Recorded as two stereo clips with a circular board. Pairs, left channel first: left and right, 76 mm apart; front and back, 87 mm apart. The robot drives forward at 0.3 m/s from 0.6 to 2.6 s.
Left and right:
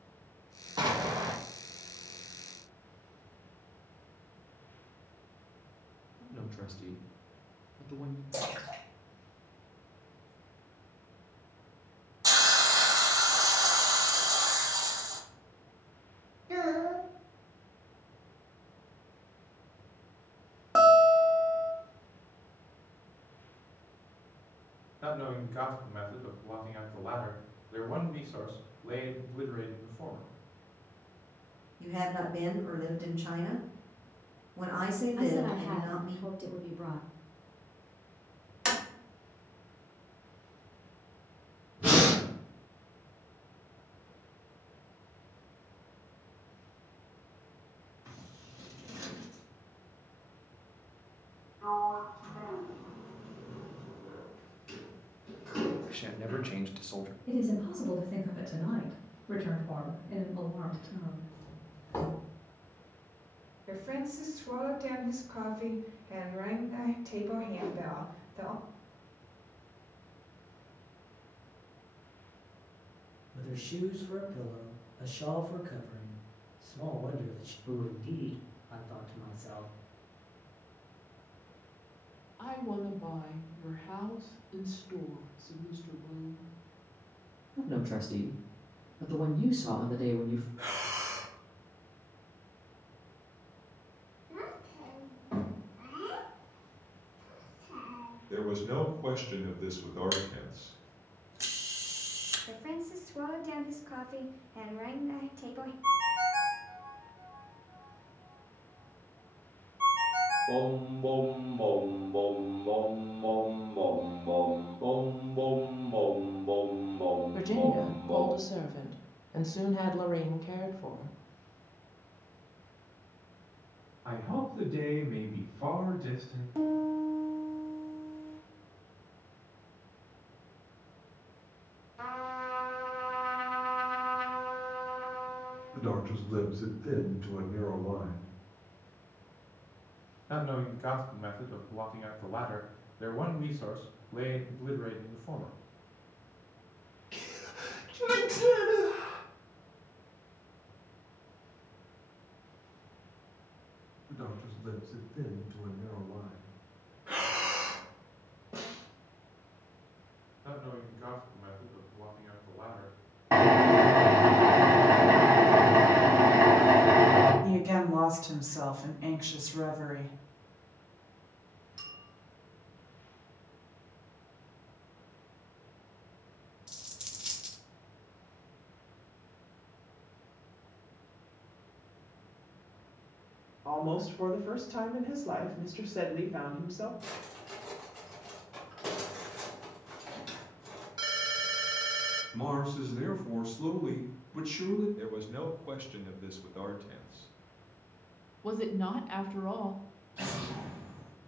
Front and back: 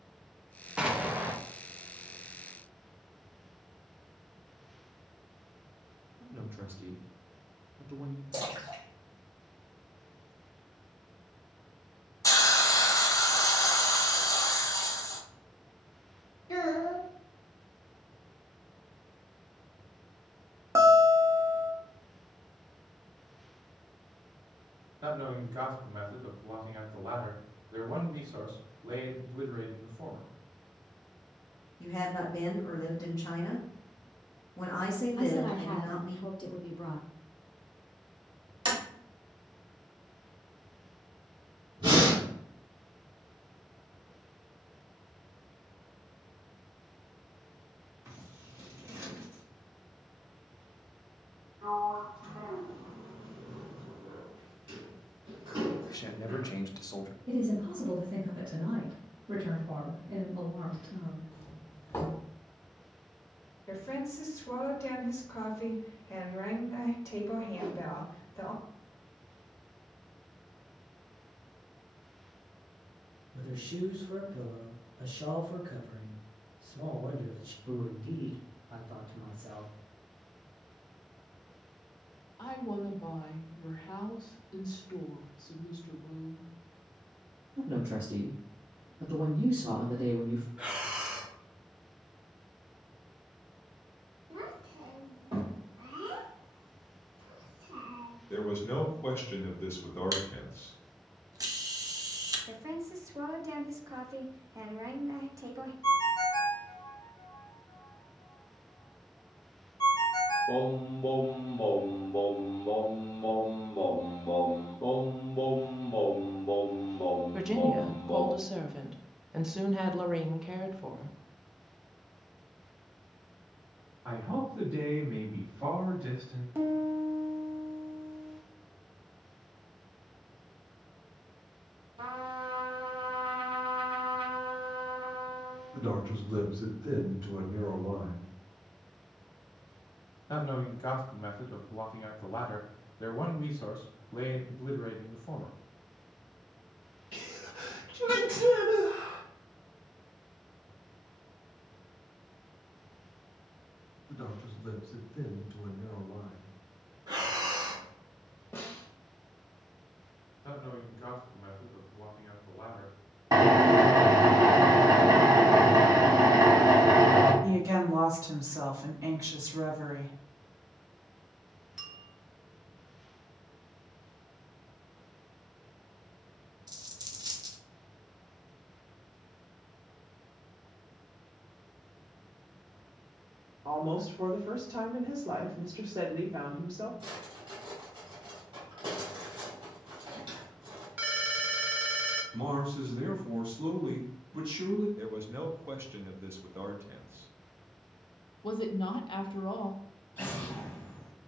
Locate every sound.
0.8 s an explosion: 100° right, 0.6 m; by 1.4 s 115° right, 0.6 m
6.2 s a man speaking: 145° left, 0.7 m
8.3 s a splash: 145° right, 1.4 m
12.2 s a hiss: 50° right, 0.5 m
16.5 s a child speaking: 45° right, 1.3 m
20.8 s a guitar: 165° right, 0.8 m
25.0 s a man speaking: 150° right, 2.0 m
31.8 s a woman speaking: 35° right, 1.0 m
35.2 s a woman speaking: 25° right, 1.4 m
38.6 s tapping: 170° right, 1.1 m
41.8 s breathing: 160° right, 2.5 m
48.0 s scissors: 125° right, 1.8 m
51.6 s a sliding door: straight behind, 2 m
55.9 s a man speaking: 20° left, 0.6 m
57.3 s a woman speaking: straight behind, 2 m
61.3 s a doorbell: 45° left, 1.3 m
63.7 s a woman speaking: 55° right, 1.5 m
67.5 s a whoosh: 155° right, 2 m
73.3 s a man speaking: 175° right, 2 m
77.7 s a man speaking: 170° right, 2 m
82.4 s a woman speaking: 25° left, 1.1 m
87.6 s a man speaking: 145° right, 2 m
90.6 s breathing: 110° right, 0.8 m
94.3 s a child speaking: 160° right, 2 m
98.3 s a man speaking: 55° right, 1.2 m
100.1 s a camera shutter: 135° right, 0.7 m
102.5 s a woman speaking: 140° right, 0.9 m
105.8 s a ringtone: 30° right, 0.6 m
110.5 s singing: 50° right, 1.0 m
117.3 s a woman speaking: 95° left, 0.6 m
124.0 s a man speaking: 125° right, 1.7 m
126.5 s a piano: 125° right, 0.7 m
132.0 s a trumpet: straight behind, 0.6 m
135.7 s a man speaking: 145° right, 2.5 m
140.3 s a man speaking: 40° left, 1.3 m
147.1 s a sneeze: 175° left, 1.1 m
154.1 s a man speaking: 40° right, 1.8 m
157.1 s breathing: 155° right, 0.9 m
158.5 s a snare drum: 55° right, 1.0 m
160.4 s a man speaking: 40° right, 1.5 m
163.3 s a drill: 140° right, 0.8 m
167.4 s a woman speaking: 130° right, 1.9 m
171.8 s a bell: 100° right, 1.2 m
176.7 s a dropped coin: 165° right, 0.6 m
183.7 s a woman speaking: 140° right, 2.5 m
187.0 s a drawer: 175° right, 1.8 m
191.0 s a ringtone: 110° right, 0.7 m
192.3 s a man speaking: 175° left, 1.8 m
195.0 s a man speaking: 140° right, 0.7 m
198.4 s a woman speaking: 15° left, 0.5 m
200.2 s an explosion: 50° right, 1.1 m